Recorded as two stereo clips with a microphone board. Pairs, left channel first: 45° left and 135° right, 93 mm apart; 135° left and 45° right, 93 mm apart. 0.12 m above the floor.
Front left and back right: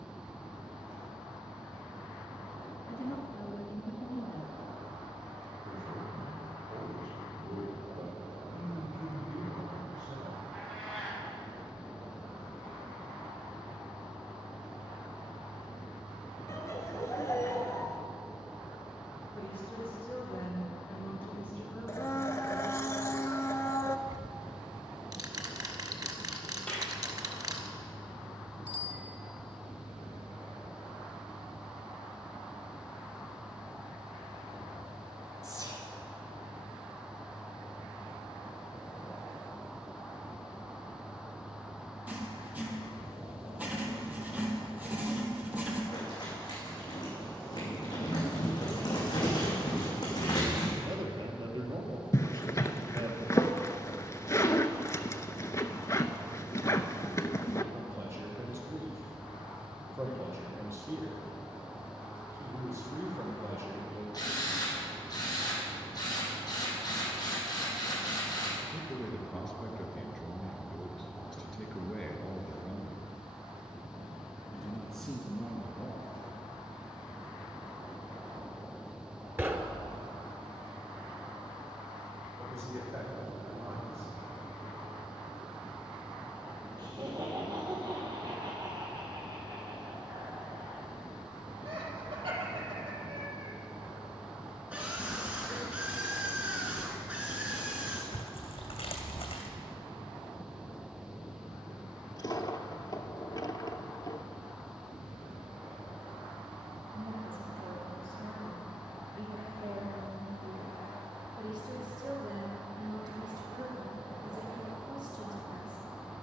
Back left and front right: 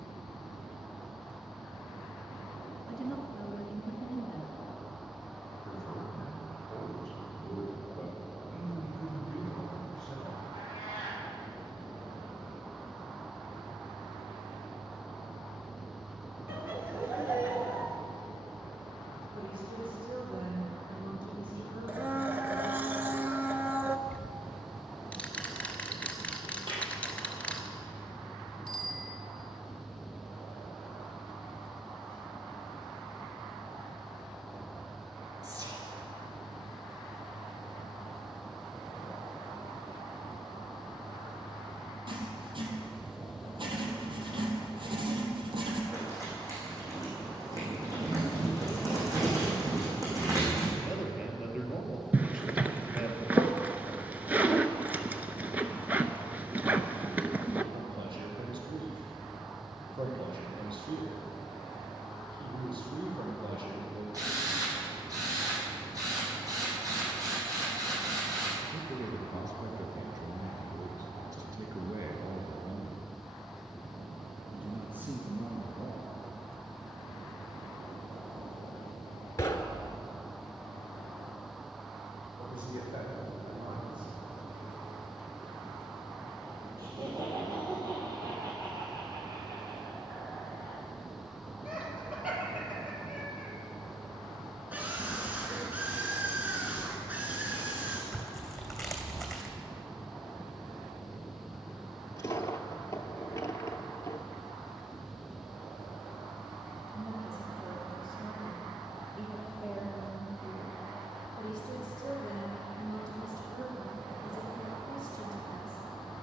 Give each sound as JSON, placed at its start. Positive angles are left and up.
{"t": 2.9, "sound": "a woman speaking", "azimuth_deg": 50, "distance_m": 1.3}
{"t": 5.7, "sound": "a man speaking", "azimuth_deg": -140, "distance_m": 4.0}
{"t": 10.5, "sound": "a cat meowing", "azimuth_deg": -55, "distance_m": 6.0}
{"t": 16.5, "sound": "laughter", "azimuth_deg": 10, "distance_m": 2.0}
{"t": 19.3, "sound": "a woman speaking", "azimuth_deg": -25, "distance_m": 6.0}
{"t": 21.9, "sound": "a blender", "azimuth_deg": 10, "distance_m": 0.6}
{"t": 24.1, "sound": "ticking", "azimuth_deg": -155, "distance_m": 1.4}
{"t": 26.7, "sound": "a clap", "azimuth_deg": -30, "distance_m": 3.5}
{"t": 28.7, "sound": "a bicycle bell", "azimuth_deg": -145, "distance_m": 2.0}
{"t": 35.4, "sound": "whispering", "azimuth_deg": -85, "distance_m": 3.5}
{"t": 42.1, "sound": "writing", "azimuth_deg": -60, "distance_m": 2.0}
{"t": 45.9, "sound": "crumpling", "azimuth_deg": 5, "distance_m": 6.0}
{"t": 50.8, "sound": "a man speaking", "azimuth_deg": -130, "distance_m": 2.5}
{"t": 52.1, "sound": "a zipper", "azimuth_deg": 15, "distance_m": 0.6}
{"t": 57.7, "sound": "a man speaking", "azimuth_deg": -75, "distance_m": 3.0}
{"t": 64.1, "sound": "a drill", "azimuth_deg": 0, "distance_m": 5.0}
{"t": 68.6, "sound": "a man speaking", "azimuth_deg": -40, "distance_m": 2.0}
{"t": 74.5, "sound": "a man speaking", "azimuth_deg": -35, "distance_m": 1.5}
{"t": 79.4, "sound": "knocking", "azimuth_deg": 170, "distance_m": 1.1}
{"t": 82.4, "sound": "a man speaking", "azimuth_deg": -75, "distance_m": 5.5}
{"t": 86.8, "sound": "laughter", "azimuth_deg": -90, "distance_m": 3.0}
{"t": 91.7, "sound": "laughter", "azimuth_deg": -120, "distance_m": 3.5}
{"t": 94.7, "sound": "a scream", "azimuth_deg": -85, "distance_m": 1.7}
{"t": 98.1, "sound": "tearing paper", "azimuth_deg": 45, "distance_m": 2.5}
{"t": 102.2, "sound": "a dropped coin", "azimuth_deg": 85, "distance_m": 0.7}
{"t": 106.9, "sound": "a woman speaking", "azimuth_deg": -125, "distance_m": 4.0}
{"t": 111.4, "sound": "a woman speaking", "azimuth_deg": -90, "distance_m": 4.5}